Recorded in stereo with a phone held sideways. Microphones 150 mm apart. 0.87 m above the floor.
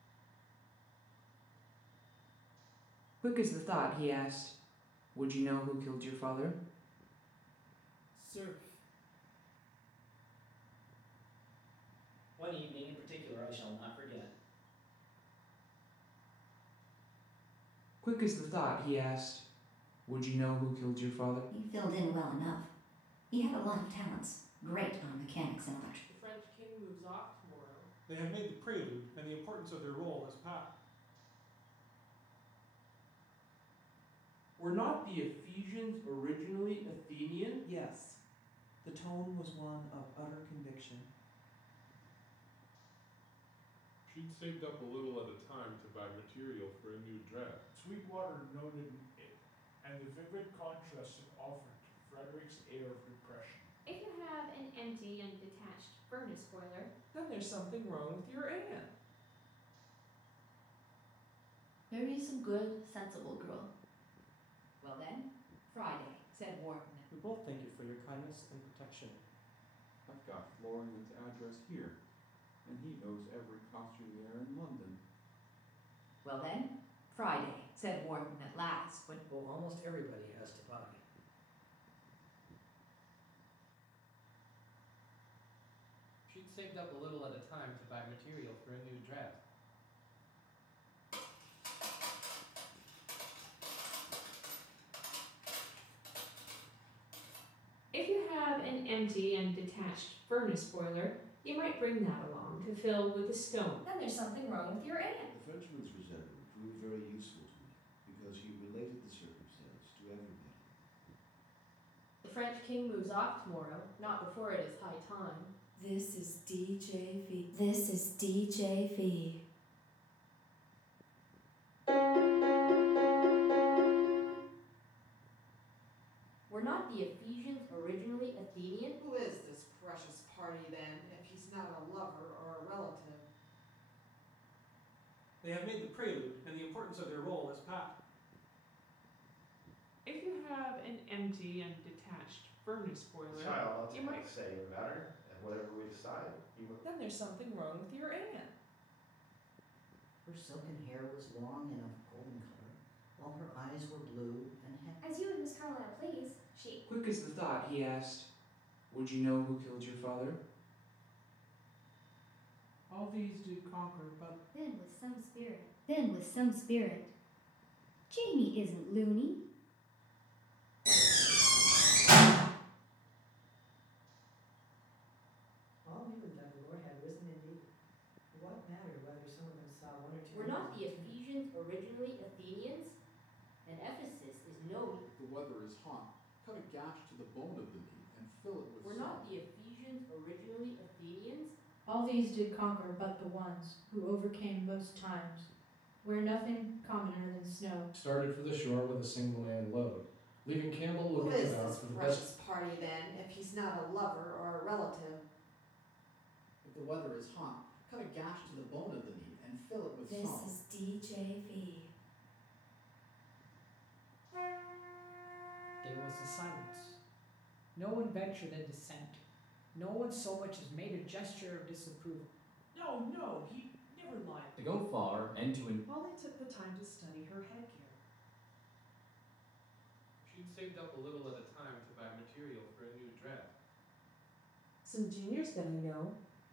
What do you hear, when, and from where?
3.2 s a woman speaking: 15° right (ahead or behind), 0.5 m
8.2 s a woman speaking: 35° left (ahead or behind), 0.6 m
12.4 s a man speaking: 10° left (ahead or behind), 1.1 m
18.0 s a woman speaking: 20° left (ahead or behind), 0.5 m
21.5 s a woman speaking: 55° left (ahead or behind), 1.1 m
26.1 s a woman speaking: 40° right (ahead or behind), 0.7 m
28.1 s a man speaking: 25° right (ahead or behind), 0.5 m
34.6 s a man speaking: 15° right (ahead or behind), 1.3 m
37.6 s a woman speaking: 55° left (ahead or behind), 0.6 m
44.1 s a man speaking: 40° left (ahead or behind), 0.7 m
47.8 s a man speaking: 15° left (ahead or behind), 0.9 m
53.9 s a woman speaking: 10° right (ahead or behind), 0.8 m
57.1 s a woman speaking: 5° right (ahead or behind), 0.6 m
61.9 s a woman speaking: 10° right (ahead or behind), 0.9 m
64.8 s a woman speaking: 65° right (ahead or behind), 0.7 m
67.1 s a man speaking: 35° left (ahead or behind), 0.5 m
70.1 s a man speaking: 55° left (ahead or behind), 0.8 m
76.2 s a woman speaking: 15° left (ahead or behind), 0.7 m
79.3 s a man speaking: 65° right (ahead or behind), 0.7 m
86.3 s a man speaking: 30° left (ahead or behind), 0.7 m
91.1 s a dropped coin: 75° left (ahead or behind), 0.7 m
97.9 s a woman speaking: 55° left (ahead or behind), 1.5 m
103.8 s a woman speaking: 10° left (ahead or behind), 1.2 m
105.3 s a man speaking: 60° left (ahead or behind), 0.7 m
112.2 s a woman speaking: 15° left (ahead or behind), 0.7 m
115.8 s a woman speaking: 60° left (ahead or behind), 0.7 m
117.5 s a woman speaking: 20° left (ahead or behind), 0.5 m
121.9 s a piano: 35° left (ahead or behind), 0.6 m
126.5 s a man speaking: 15° left (ahead or behind), 0.8 m
129.0 s a woman speaking: 70° right (ahead or behind), 0.8 m
135.4 s a man speaking: 15° left (ahead or behind), 0.9 m
140.1 s a woman speaking: 5° right (ahead or behind), 0.5 m
143.3 s a man speaking: 55° left (ahead or behind), 1.4 m
146.8 s a woman speaking: 50° right (ahead or behind), 0.5 m
150.3 s a man speaking: 10° left (ahead or behind), 1.5 m
155.0 s a woman speaking: 15° left (ahead or behind), 1.0 m
156.9 s a woman speaking: 45° left (ahead or behind), 1.2 m
162.9 s a woman speaking: 10° right (ahead or behind), 1.0 m
164.5 s a woman speaking: 20° right (ahead or behind), 0.8 m
165.9 s a woman speaking: 50° left (ahead or behind), 0.5 m
170.8 s a door slam: 70° right (ahead or behind), 0.9 m
175.8 s a man speaking: 50° left (ahead or behind), 1.4 m
180.3 s a man speaking: 55° right (ahead or behind), 0.8 m
185.1 s a man speaking: 40° left (ahead or behind), 0.8 m
188.8 s a man speaking: 25° left (ahead or behind), 0.8 m
191.9 s a woman speaking: 65° right (ahead or behind), 1.0 m
197.9 s a man speaking: 40° left (ahead or behind), 0.9 m
201.2 s a woman speaking: 55° left (ahead or behind), 1.5 m
206.6 s a man speaking: 80° left, 1.1 m
210.0 s a woman speaking: 5° left (ahead or behind), 1.2 m
214.3 s a flute: 35° right (ahead or behind), 0.7 m
215.8 s a man speaking: centre (ahead or behind), 0.5 m
222.7 s a woman speaking: 35° left (ahead or behind), 1.1 m
224.6 s a man speaking: 30° right (ahead or behind), 0.9 m
225.9 s a woman speaking: 45° right (ahead or behind), 0.7 m
230.3 s a man speaking: centre (ahead or behind), 1.2 m
234.8 s a woman speaking: 50° left (ahead or behind), 0.9 m